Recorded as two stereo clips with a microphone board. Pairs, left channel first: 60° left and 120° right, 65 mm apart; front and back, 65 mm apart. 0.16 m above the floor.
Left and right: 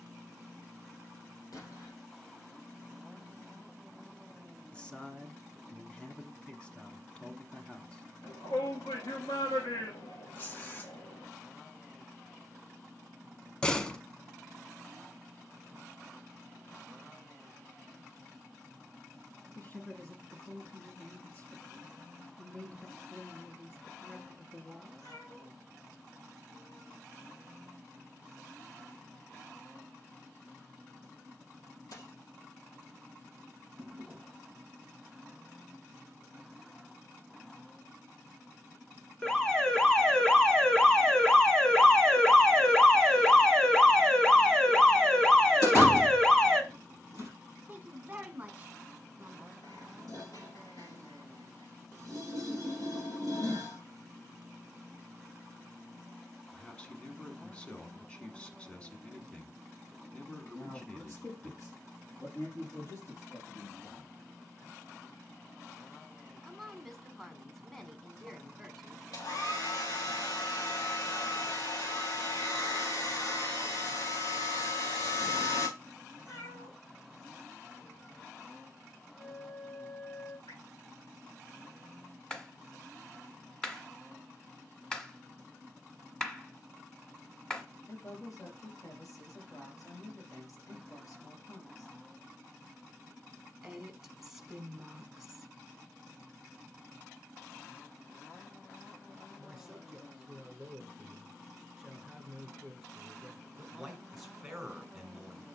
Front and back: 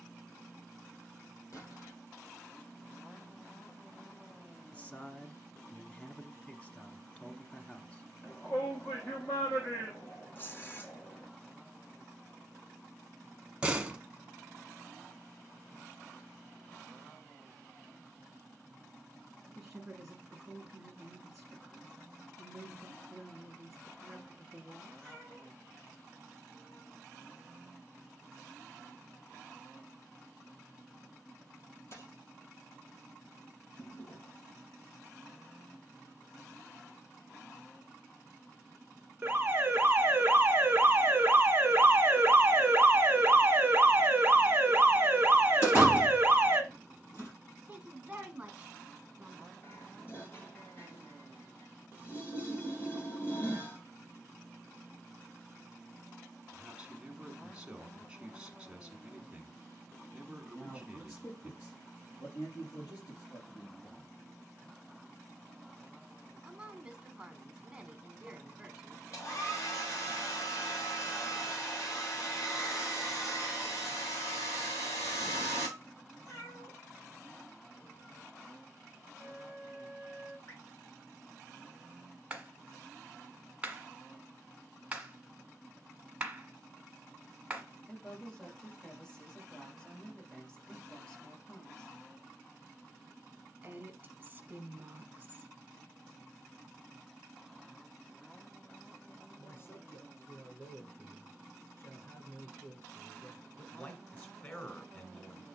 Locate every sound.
1.5 s an explosion: 35° left, 3.5 m
4.7 s a man speaking: 25° left, 1.1 m
8.2 s a shout: 50° left, 5.5 m
10.3 s tearing paper: 30° left, 1.5 m
13.6 s a door slam: 120° left, 0.8 m
19.6 s a woman speaking: 100° left, 1.3 m
25.0 s a cat meowing: 75° left, 3.5 m
31.9 s a dropped coin: 40° left, 2.5 m
33.8 s a drawer: 35° right, 1.8 m
39.2 s an alarm: 130° left, 1.3 m
45.6 s a door slam: 50° left, 3.5 m
47.7 s a woman speaking: 140° right, 1.1 m
49.6 s dishes clattering: 55° left, 2.5 m
56.5 s a man speaking: 115° left, 1.2 m
60.5 s a man speaking: 40° left, 4 m
66.5 s a woman speaking: 135° left, 1.0 m
69.1 s a hair dryer: 45° left, 5 m
76.3 s a cat meowing: 25° left, 4.5 m
79.2 s a flute: 95° left, 2 m
80.5 s dripping: 50° left, 4 m
82.3 s a clap: 125° left, 1.5 m
87.9 s a woman speaking: 75° left, 3.5 m
93.6 s a woman speaking: 165° left, 1.1 m
99.4 s a man speaking: 40° right, 2.5 m
103.6 s a man speaking: 35° right, 1.4 m